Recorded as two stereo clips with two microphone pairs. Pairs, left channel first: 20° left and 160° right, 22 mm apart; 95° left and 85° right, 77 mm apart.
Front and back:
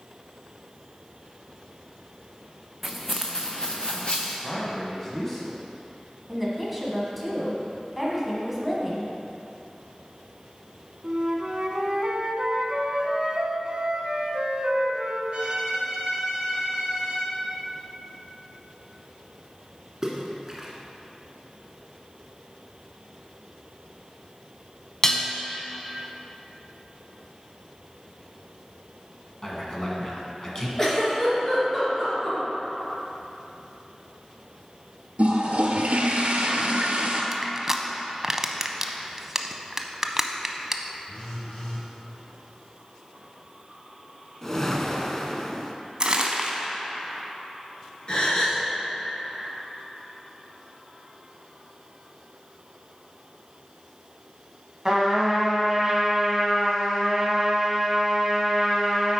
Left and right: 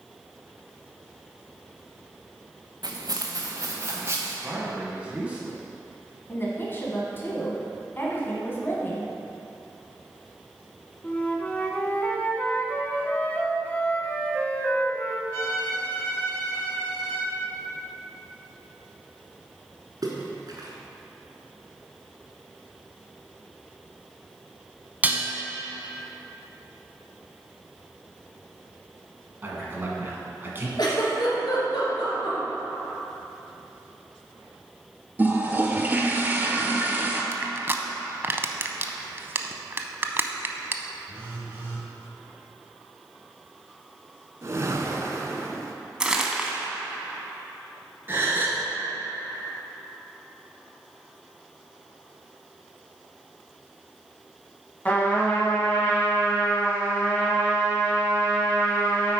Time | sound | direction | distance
2.8 | footsteps | 70° right | 0.9 m
4.4 | a man speaking | 45° right | 1.0 m
6.3 | a woman speaking | 110° left | 1.4 m
11.0 | a flute | 155° left | 0.7 m
15.3 | a violin | 155° left | 2.0 m
20.0 | a splash | 90° right | 1.4 m
25.0 | dishes clattering | 35° right | 0.9 m
29.4 | a man speaking | 40° right | 1.7 m
30.8 | a giggle | 85° left | 2.5 m
35.2 | a toilet flushing | 150° right | 1.0 m
37.3 | crushing | 105° right | 0.5 m
41.1 | a phone buzzing | 25° right | 1.8 m
44.4 | a whoosh | 50° right | 0.8 m
46.0 | crumpling | 160° right | 1.0 m
48.1 | a gasp | 30° right | 1.8 m
54.9 | a trumpet | 130° left | 1.8 m